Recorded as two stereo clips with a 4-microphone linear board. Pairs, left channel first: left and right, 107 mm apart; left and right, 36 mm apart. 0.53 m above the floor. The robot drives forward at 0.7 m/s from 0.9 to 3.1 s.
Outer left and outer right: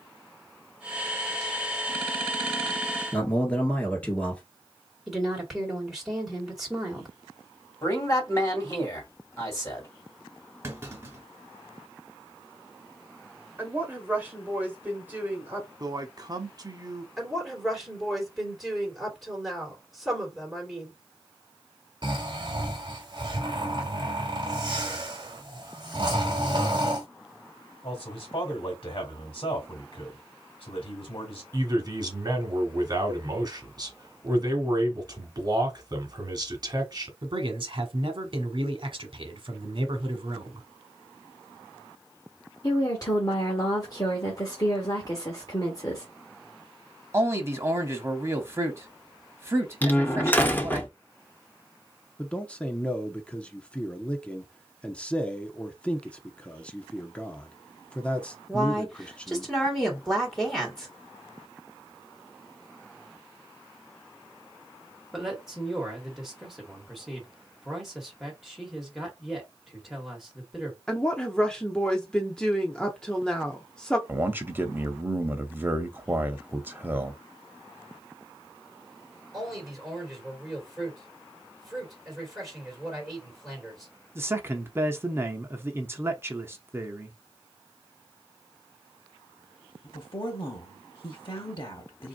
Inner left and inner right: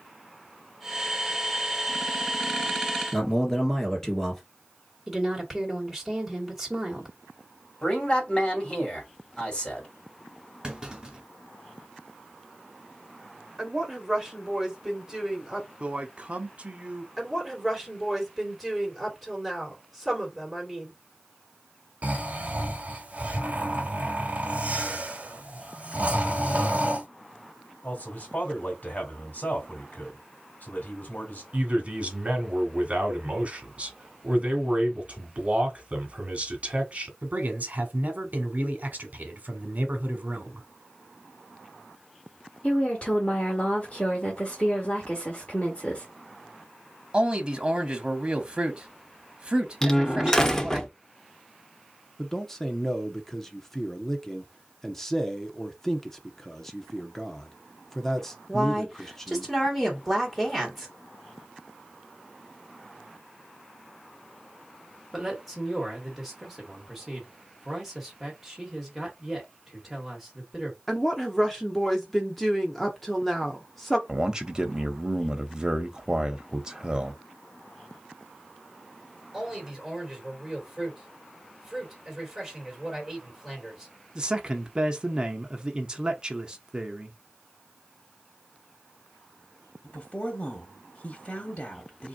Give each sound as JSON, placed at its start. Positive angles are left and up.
{"t": 3.1, "sound": "a man speaking", "side_deg": 10, "distance_m": 1.3}
{"t": 5.1, "sound": "a woman speaking", "side_deg": 0, "distance_m": 2.0}
{"t": 7.8, "sound": "a man speaking", "side_deg": 35, "distance_m": 2.0}
{"t": 10.6, "sound": "a clunk", "side_deg": -25, "distance_m": 2.0}
{"t": 13.6, "sound": "a woman speaking", "side_deg": -20, "distance_m": 1.6}
{"t": 15.8, "sound": "a man speaking", "side_deg": -40, "distance_m": 0.8}
{"t": 17.2, "sound": "a woman speaking", "side_deg": 0, "distance_m": 2.5}
{"t": 22.0, "sound": "snoring", "side_deg": -50, "distance_m": 1.1}
{"t": 27.8, "sound": "a man speaking", "side_deg": 50, "distance_m": 1.5}
{"t": 31.5, "sound": "a man speaking", "side_deg": -40, "distance_m": 1.4}
{"t": 37.2, "sound": "a man speaking", "side_deg": -60, "distance_m": 1.2}
{"t": 42.6, "sound": "a woman speaking", "side_deg": 35, "distance_m": 1.3}
{"t": 47.1, "sound": "a man speaking", "side_deg": -30, "distance_m": 0.8}
{"t": 49.8, "sound": "a door slam", "side_deg": 20, "distance_m": 0.6}
{"t": 52.2, "sound": "a man speaking", "side_deg": 10, "distance_m": 0.7}
{"t": 58.5, "sound": "a woman speaking", "side_deg": 5, "distance_m": 1.9}
{"t": 65.1, "sound": "a man speaking", "side_deg": 0, "distance_m": 1.2}
{"t": 70.9, "sound": "a woman speaking", "side_deg": 5, "distance_m": 0.7}
{"t": 74.1, "sound": "a man speaking", "side_deg": -20, "distance_m": 0.6}
{"t": 79.3, "sound": "a man speaking", "side_deg": 0, "distance_m": 2.5}
{"t": 84.2, "sound": "a man speaking", "side_deg": -25, "distance_m": 0.7}
{"t": 89.8, "sound": "a woman speaking", "side_deg": 50, "distance_m": 0.9}